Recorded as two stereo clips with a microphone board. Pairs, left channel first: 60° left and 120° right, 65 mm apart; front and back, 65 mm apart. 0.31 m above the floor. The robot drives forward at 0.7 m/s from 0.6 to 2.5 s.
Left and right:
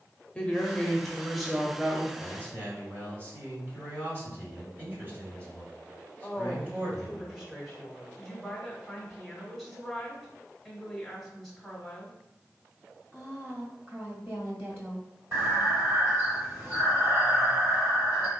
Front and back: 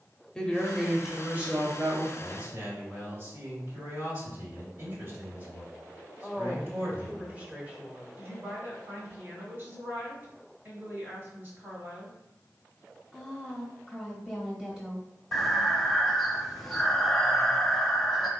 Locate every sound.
0.3 s a woman speaking: 45° left, 0.8 m; by 2.1 s 165° left, 1.2 m
2.2 s a man speaking: 155° right, 1.9 m; by 7.2 s 160° right, 2 m
6.2 s a woman speaking: 170° left, 1.0 m
8.2 s a woman speaking: 150° left, 1.7 m
13.1 s a woman speaking: 110° right, 1.5 m
15.3 s breathing: 90° right, 0.8 m